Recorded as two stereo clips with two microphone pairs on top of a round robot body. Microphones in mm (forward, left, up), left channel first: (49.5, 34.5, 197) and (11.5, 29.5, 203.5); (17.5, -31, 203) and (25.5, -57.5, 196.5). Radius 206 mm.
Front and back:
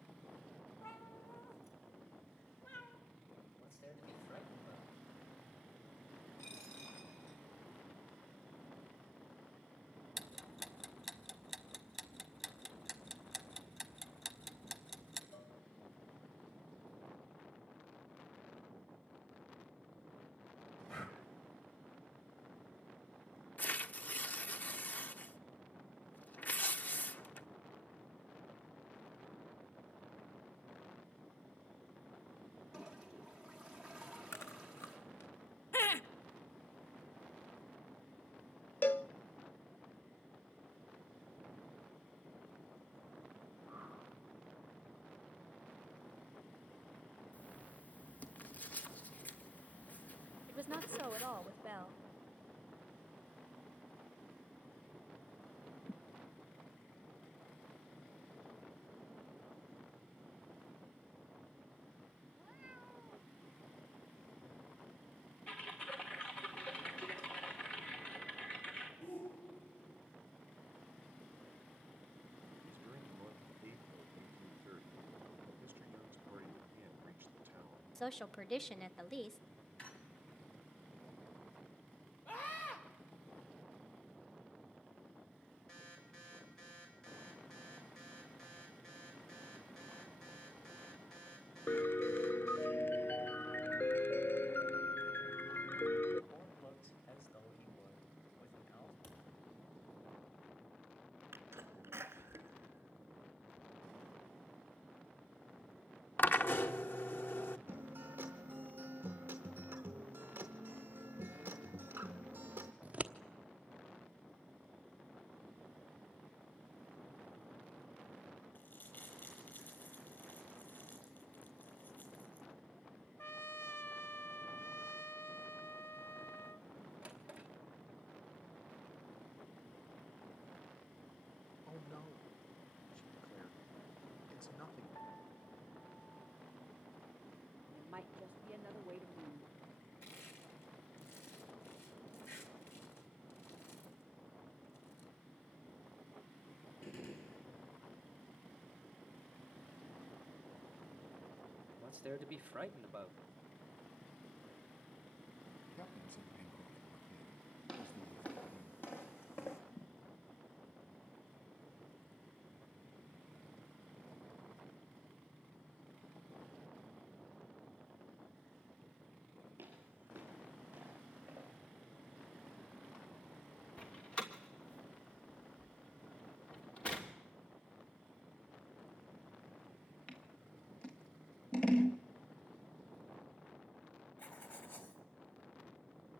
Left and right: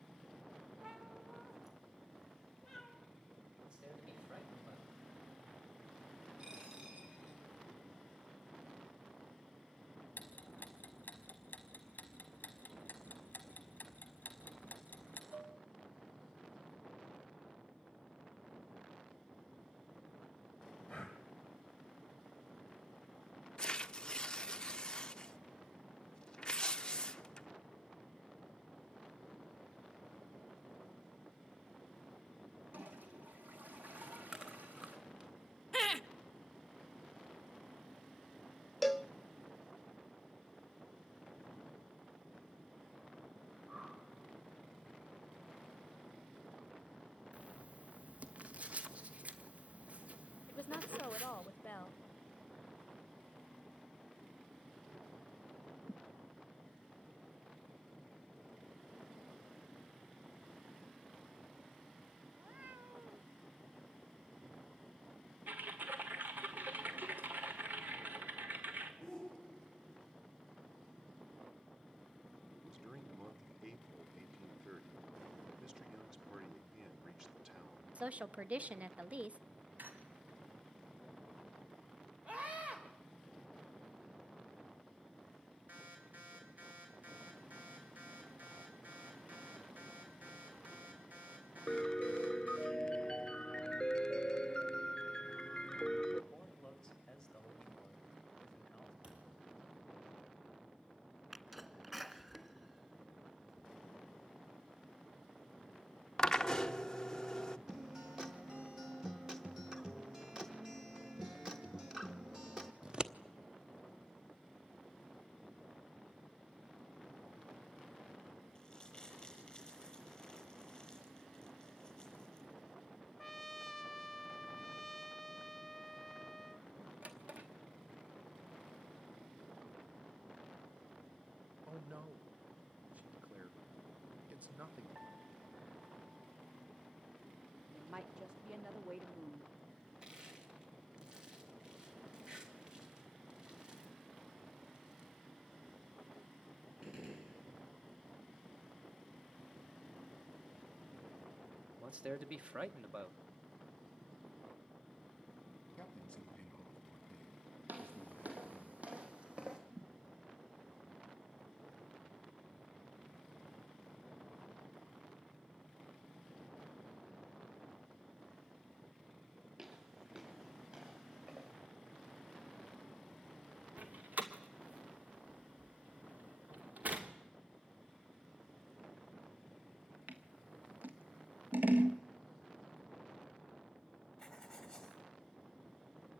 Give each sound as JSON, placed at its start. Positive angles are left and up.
{"t": 0.8, "sound": "a cat meowing", "azimuth_deg": -10, "distance_m": 2.5}
{"t": 3.6, "sound": "a man speaking", "azimuth_deg": -20, "distance_m": 6.0}
{"t": 6.4, "sound": "a dropped coin", "azimuth_deg": -10, "distance_m": 8.5}
{"t": 10.2, "sound": "ticking", "azimuth_deg": 100, "distance_m": 0.6}
{"t": 15.3, "sound": "dishes clattering", "azimuth_deg": -50, "distance_m": 3.5}
{"t": 20.9, "sound": "breathing", "azimuth_deg": 60, "distance_m": 1.0}
{"t": 23.6, "sound": "tearing paper", "azimuth_deg": 40, "distance_m": 0.9}
{"t": 32.7, "sound": "a toilet flushing", "azimuth_deg": -95, "distance_m": 0.7}
{"t": 34.3, "sound": "chewing", "azimuth_deg": 0, "distance_m": 0.6}
{"t": 35.7, "sound": "laughter", "azimuth_deg": 20, "distance_m": 0.5}
{"t": 38.8, "sound": "a cowbell", "azimuth_deg": 10, "distance_m": 1.0}
{"t": 43.7, "sound": "a whoosh", "azimuth_deg": -125, "distance_m": 7.5}
{"t": 47.3, "sound": "writing", "azimuth_deg": -40, "distance_m": 1.5}
{"t": 50.5, "sound": "a woman speaking", "azimuth_deg": 135, "distance_m": 0.5}
{"t": 55.8, "sound": "a thud", "azimuth_deg": 75, "distance_m": 0.6}
{"t": 62.3, "sound": "a cat meowing", "azimuth_deg": -100, "distance_m": 0.6}
{"t": 65.5, "sound": "typing on a keyboard", "azimuth_deg": -65, "distance_m": 1.7}
{"t": 69.0, "sound": "a shout", "azimuth_deg": 40, "distance_m": 3.0}
{"t": 72.5, "sound": "a man speaking", "azimuth_deg": -135, "distance_m": 1.4}
{"t": 78.0, "sound": "a woman speaking", "azimuth_deg": -65, "distance_m": 1.2}
{"t": 79.8, "sound": "a squeak", "azimuth_deg": -65, "distance_m": 2.0}
{"t": 82.2, "sound": "a scream", "azimuth_deg": -35, "distance_m": 6.5}
{"t": 85.7, "sound": "an alarm", "azimuth_deg": -70, "distance_m": 7.0}
{"t": 91.7, "sound": "a piano", "azimuth_deg": 35, "distance_m": 0.5}
{"t": 96.3, "sound": "a man speaking", "azimuth_deg": 35, "distance_m": 2.5}
{"t": 99.0, "sound": "a thud", "azimuth_deg": -20, "distance_m": 8.0}
{"t": 101.3, "sound": "a sneeze", "azimuth_deg": -150, "distance_m": 2.0}
{"t": 106.2, "sound": "a drill", "azimuth_deg": 30, "distance_m": 1.1}
{"t": 107.7, "sound": "a guitar", "azimuth_deg": -155, "distance_m": 0.5}
{"t": 112.8, "sound": "scissors", "azimuth_deg": -115, "distance_m": 1.1}
{"t": 118.5, "sound": "crumpling", "azimuth_deg": 40, "distance_m": 7.0}
{"t": 123.2, "sound": "a trumpet", "azimuth_deg": 20, "distance_m": 0.8}
{"t": 127.0, "sound": "a drawer", "azimuth_deg": -110, "distance_m": 1.0}
{"t": 131.7, "sound": "a man speaking", "azimuth_deg": -55, "distance_m": 1.2}
{"t": 134.9, "sound": "a piano", "azimuth_deg": -5, "distance_m": 1.1}
{"t": 137.7, "sound": "a woman speaking", "azimuth_deg": -115, "distance_m": 0.9}
{"t": 140.0, "sound": "crushing", "azimuth_deg": -15, "distance_m": 3.5}
{"t": 146.8, "sound": "a gunshot", "azimuth_deg": -10, "distance_m": 9.0}
{"t": 151.8, "sound": "a man speaking", "azimuth_deg": -115, "distance_m": 1.1}
{"t": 155.8, "sound": "a man speaking", "azimuth_deg": 55, "distance_m": 1.7}
{"t": 157.7, "sound": "footsteps", "azimuth_deg": -70, "distance_m": 3.0}
{"t": 159.7, "sound": "a thud", "azimuth_deg": -10, "distance_m": 3.0}
{"t": 169.6, "sound": "footsteps", "azimuth_deg": -140, "distance_m": 8.0}
{"t": 173.8, "sound": "a door slam", "azimuth_deg": -55, "distance_m": 3.0}
{"t": 180.1, "sound": "scissors", "azimuth_deg": -60, "distance_m": 1.4}
{"t": 184.2, "sound": "writing", "azimuth_deg": 35, "distance_m": 3.0}